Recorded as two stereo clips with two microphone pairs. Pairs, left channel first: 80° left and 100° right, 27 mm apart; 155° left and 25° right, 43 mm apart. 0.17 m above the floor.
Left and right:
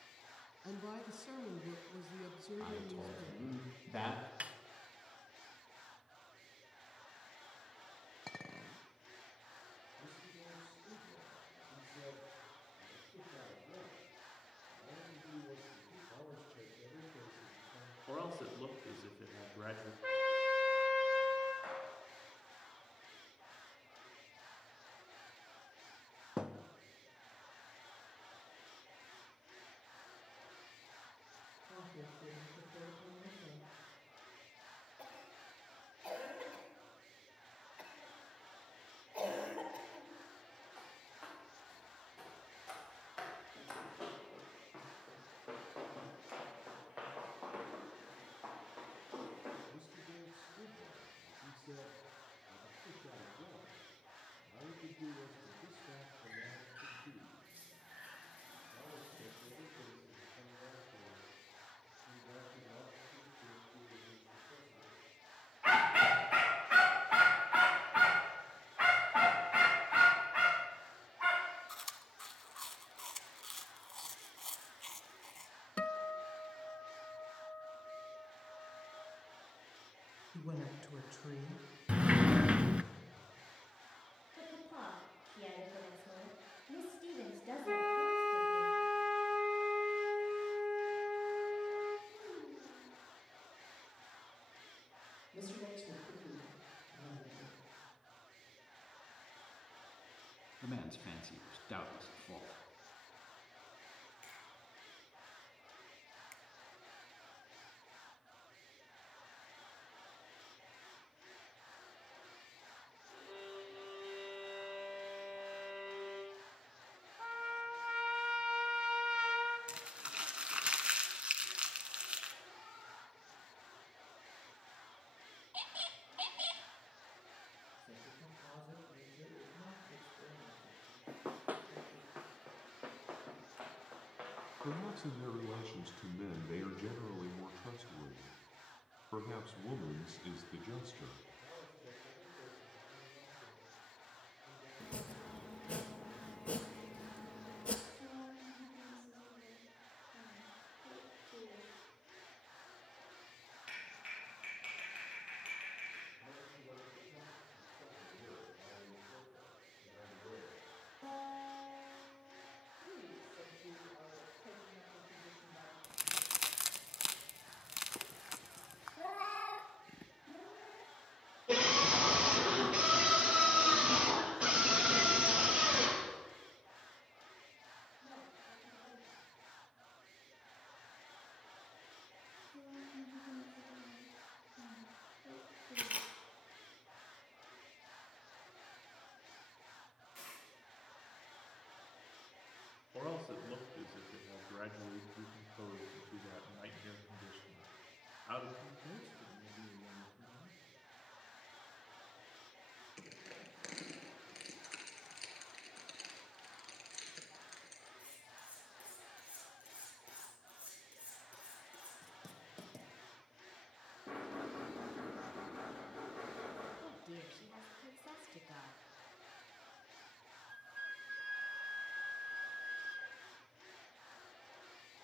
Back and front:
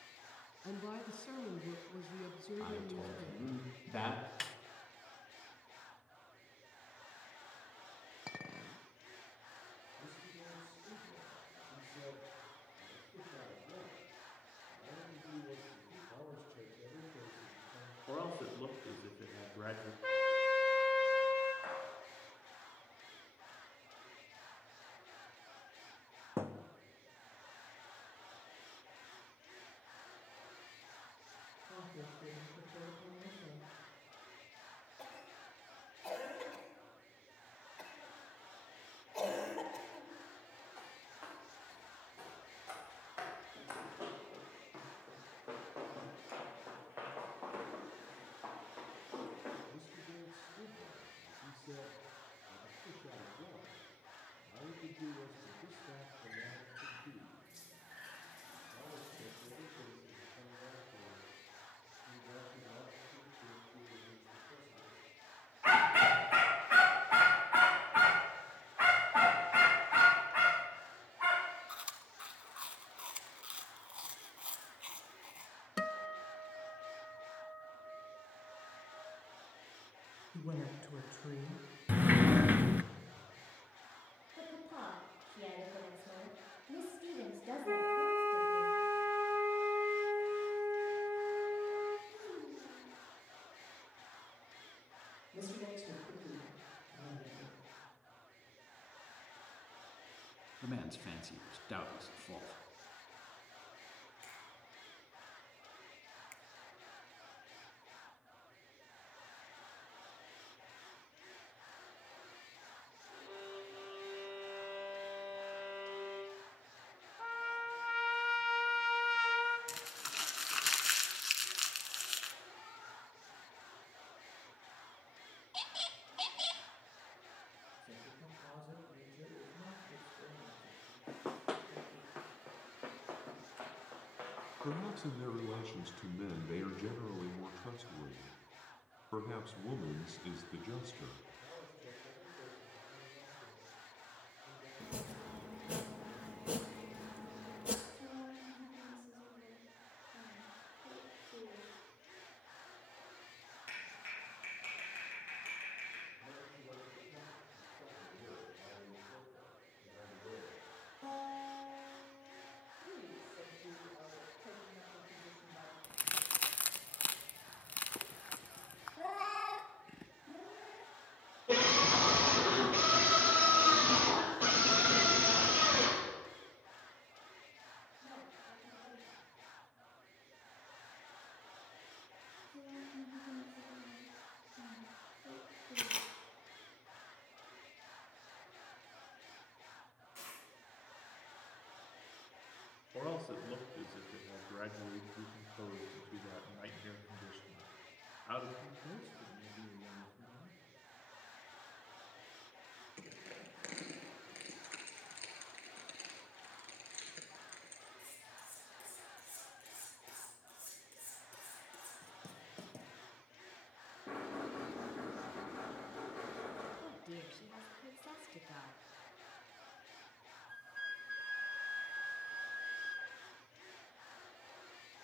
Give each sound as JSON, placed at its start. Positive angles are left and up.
{"t": 0.6, "sound": "a woman speaking", "azimuth_deg": -160, "distance_m": 1.3}
{"t": 2.6, "sound": "a man speaking", "azimuth_deg": -155, "distance_m": 1.7}
{"t": 4.4, "sound": "a snare drum", "azimuth_deg": -120, "distance_m": 0.6}
{"t": 8.3, "sound": "a clink", "azimuth_deg": 15, "distance_m": 0.6}
{"t": 10.0, "sound": "a man speaking", "azimuth_deg": -40, "distance_m": 6.0}
{"t": 16.1, "sound": "a man speaking", "azimuth_deg": -25, "distance_m": 3.5}
{"t": 18.1, "sound": "a man speaking", "azimuth_deg": 175, "distance_m": 1.9}
{"t": 20.0, "sound": "a trumpet", "azimuth_deg": -100, "distance_m": 3.5}
{"t": 21.6, "sound": "a gunshot", "azimuth_deg": -70, "distance_m": 5.0}
{"t": 26.4, "sound": "a thud", "azimuth_deg": -45, "distance_m": 0.8}
{"t": 31.7, "sound": "a woman speaking", "azimuth_deg": -90, "distance_m": 3.0}
{"t": 35.0, "sound": "a cough", "azimuth_deg": -115, "distance_m": 4.0}
{"t": 40.8, "sound": "footsteps", "azimuth_deg": -30, "distance_m": 7.5}
{"t": 43.5, "sound": "running footsteps", "azimuth_deg": -5, "distance_m": 6.0}
{"t": 49.7, "sound": "a man speaking", "azimuth_deg": -110, "distance_m": 2.0}
{"t": 56.2, "sound": "a squeak", "azimuth_deg": -95, "distance_m": 5.0}
{"t": 58.7, "sound": "a man speaking", "azimuth_deg": -60, "distance_m": 7.0}
{"t": 65.6, "sound": "a dog barking", "azimuth_deg": -55, "distance_m": 4.0}
{"t": 71.7, "sound": "chewing", "azimuth_deg": 5, "distance_m": 0.9}
{"t": 75.8, "sound": "a guitar", "azimuth_deg": 65, "distance_m": 0.5}
{"t": 80.3, "sound": "a woman speaking", "azimuth_deg": 175, "distance_m": 2.5}
{"t": 81.9, "sound": "a sliding door", "azimuth_deg": -65, "distance_m": 0.6}
{"t": 84.4, "sound": "a woman speaking", "azimuth_deg": 5, "distance_m": 4.5}
{"t": 87.7, "sound": "a flute", "azimuth_deg": -40, "distance_m": 0.8}
{"t": 92.1, "sound": "a child speaking", "azimuth_deg": -45, "distance_m": 7.0}
{"t": 95.3, "sound": "a man speaking", "azimuth_deg": 10, "distance_m": 5.5}
{"t": 100.6, "sound": "a man speaking", "azimuth_deg": 70, "distance_m": 1.3}
{"t": 104.2, "sound": "a finger snap", "azimuth_deg": -60, "distance_m": 5.5}
{"t": 106.3, "sound": "a finger snap", "azimuth_deg": 120, "distance_m": 0.9}
{"t": 113.1, "sound": "a violin", "azimuth_deg": -5, "distance_m": 5.5}
{"t": 117.2, "sound": "a trumpet", "azimuth_deg": -115, "distance_m": 1.0}
{"t": 119.7, "sound": "crumpling", "azimuth_deg": -110, "distance_m": 1.1}
{"t": 122.4, "sound": "a cat meowing", "azimuth_deg": -85, "distance_m": 4.0}
{"t": 125.5, "sound": "a squeak", "azimuth_deg": -105, "distance_m": 0.7}
{"t": 127.8, "sound": "a man speaking", "azimuth_deg": 0, "distance_m": 3.0}
{"t": 131.1, "sound": "running footsteps", "azimuth_deg": -135, "distance_m": 0.5}
{"t": 134.6, "sound": "a man speaking", "azimuth_deg": -95, "distance_m": 1.2}
{"t": 141.4, "sound": "a man speaking", "azimuth_deg": -50, "distance_m": 9.0}
{"t": 144.8, "sound": "chopping", "azimuth_deg": 40, "distance_m": 1.1}
{"t": 147.9, "sound": "a woman speaking", "azimuth_deg": 20, "distance_m": 4.0}
{"t": 153.7, "sound": "a clap", "azimuth_deg": -50, "distance_m": 5.0}
{"t": 156.2, "sound": "a man speaking", "azimuth_deg": -45, "distance_m": 7.5}
{"t": 161.0, "sound": "a guitar", "azimuth_deg": -30, "distance_m": 6.5}
{"t": 162.8, "sound": "a woman speaking", "azimuth_deg": -55, "distance_m": 4.5}
{"t": 165.8, "sound": "a crack", "azimuth_deg": -170, "distance_m": 0.7}
{"t": 169.0, "sound": "a cat meowing", "azimuth_deg": 75, "distance_m": 0.8}
{"t": 171.5, "sound": "a scream", "azimuth_deg": -60, "distance_m": 3.5}
{"t": 178.0, "sound": "a woman speaking", "azimuth_deg": 15, "distance_m": 6.0}
{"t": 182.5, "sound": "a woman speaking", "azimuth_deg": -85, "distance_m": 4.0}
{"t": 185.8, "sound": "a camera shutter", "azimuth_deg": -90, "distance_m": 1.3}
{"t": 190.2, "sound": "a dropped coin", "azimuth_deg": -15, "distance_m": 8.0}
{"t": 192.9, "sound": "a man speaking", "azimuth_deg": -130, "distance_m": 1.9}
{"t": 198.6, "sound": "a man speaking", "azimuth_deg": -140, "distance_m": 2.5}
{"t": 203.0, "sound": "crushing", "azimuth_deg": -10, "distance_m": 1.8}
{"t": 208.0, "sound": "cutlery clinking", "azimuth_deg": -70, "distance_m": 5.5}
{"t": 212.0, "sound": "writing", "azimuth_deg": -15, "distance_m": 2.0}
{"t": 214.1, "sound": "knocking", "azimuth_deg": -85, "distance_m": 6.5}
{"t": 216.8, "sound": "a woman speaking", "azimuth_deg": -140, "distance_m": 1.4}
{"t": 220.5, "sound": "a flute", "azimuth_deg": -90, "distance_m": 2.5}